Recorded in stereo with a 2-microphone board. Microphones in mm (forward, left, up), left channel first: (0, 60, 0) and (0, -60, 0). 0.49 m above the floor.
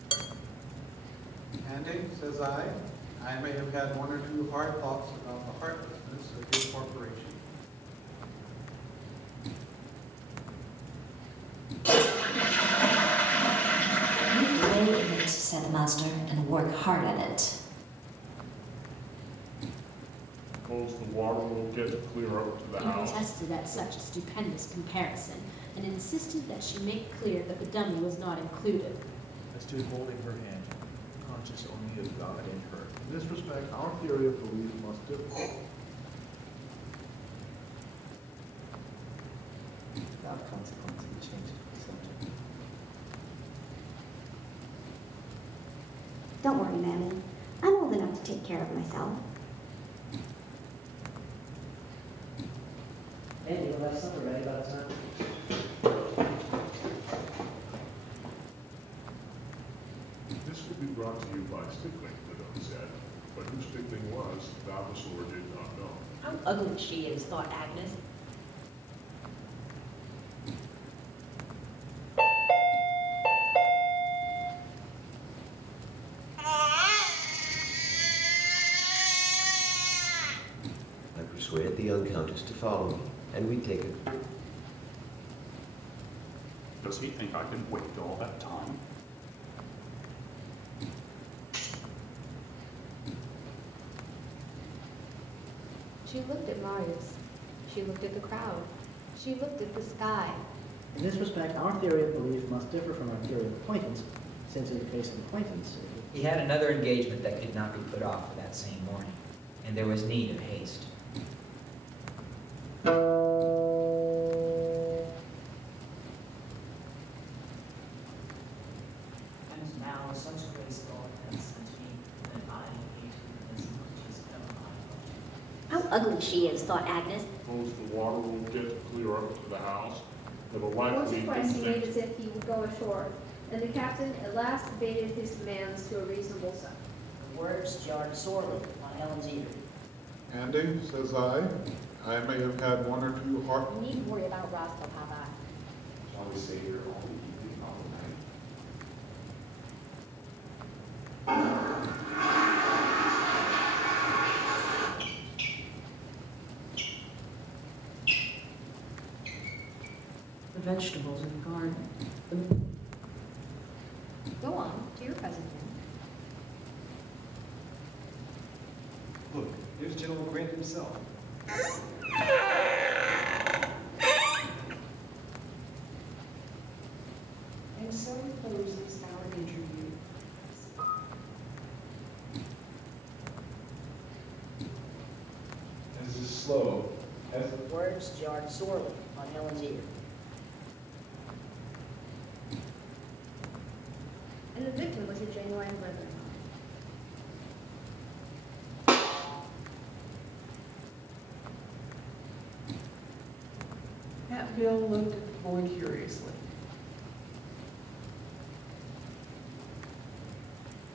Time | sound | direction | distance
0.1 | dishes clattering | 40° left (ahead or behind) | 0.8 m
1.6 | a man speaking | 20° right (ahead or behind) | 2.5 m
6.5 | keys jangling | centre (ahead or behind) | 0.6 m
11.8 | a toilet flushing | 15° left (ahead or behind) | 0.6 m
14.3 | a woman speaking | 55° right (ahead or behind) | 2.5 m
20.6 | a man speaking | 30° right (ahead or behind) | 1.8 m
22.8 | a woman speaking | 30° left (ahead or behind) | 1.2 m
29.5 | a man speaking | 30° left (ahead or behind) | 1.0 m
33.0 | a man speaking | 25° left (ahead or behind) | 1.1 m
35.3 | writing | 15° right (ahead or behind) | 1.7 m
40.1 | a man speaking | 50° right (ahead or behind) | 1.9 m
46.4 | a woman speaking | 5° left (ahead or behind) | 1.1 m
53.4 | a man speaking | 70° right (ahead or behind) | 2.5 m
54.9 | running footsteps | 80° right | 2.5 m
60.4 | a man speaking | 10° right (ahead or behind) | 1.6 m
66.2 | a woman speaking | 50° right (ahead or behind) | 1.6 m
72.2 | a chime | 5° right (ahead or behind) | 1.9 m
76.4 | a baby crying | 20° right (ahead or behind) | 0.9 m
81.2 | a man speaking | 15° left (ahead or behind) | 1.1 m
84.1 | a thud | 65° right (ahead or behind) | 1.0 m
86.8 | a man speaking | 30° left (ahead or behind) | 1.0 m
91.5 | keys jangling | 30° right (ahead or behind) | 2.5 m
96.1 | a woman speaking | 30° right (ahead or behind) | 1.1 m
100.9 | a man speaking | 65° right (ahead or behind) | 2.0 m
106.1 | a man speaking | 5° right (ahead or behind) | 1.9 m
112.8 | a guitar | 55° right (ahead or behind) | 1.9 m
119.5 | a woman speaking | 30° right (ahead or behind) | 4.5 m
125.7 | a woman speaking | 5° right (ahead or behind) | 1.6 m
127.3 | a man speaking | 40° right (ahead or behind) | 2 m
130.9 | a woman speaking | 15° left (ahead or behind) | 1.8 m
137.2 | a man speaking | 60° right (ahead or behind) | 3.5 m
140.3 | a man speaking | 40° right (ahead or behind) | 1.4 m
143.7 | a woman speaking | 40° right (ahead or behind) | 1.1 m
146.1 | a man speaking | 60° right (ahead or behind) | 3 m
151.3 | a toilet flushing | 75° right (ahead or behind) | 3 m
155.0 | a squeak | 50° right (ahead or behind) | 2.5 m
160.5 | a woman speaking | 10° left (ahead or behind) | 1.2 m
162.5 | a thud | 75° right (ahead or behind) | 0.8 m
164.4 | a woman speaking | centre (ahead or behind) | 1.2 m
169.3 | a man speaking | 20° right (ahead or behind) | 2 m
171.5 | a squeak | 5° right (ahead or behind) | 0.6 m
177.8 | a woman speaking | 15° right (ahead or behind) | 4.5 m
180.8 | a piano | 65° right (ahead or behind) | 3.5 m
185.9 | a man speaking | 70° right (ahead or behind) | 4 m
187.6 | a man speaking | centre (ahead or behind) | 1.6 m
194.6 | a woman speaking | 25° right (ahead or behind) | 1.9 m
198.9 | a snare drum | 15° right (ahead or behind) | 1.0 m
204.3 | a woman speaking | 5° right (ahead or behind) | 2.5 m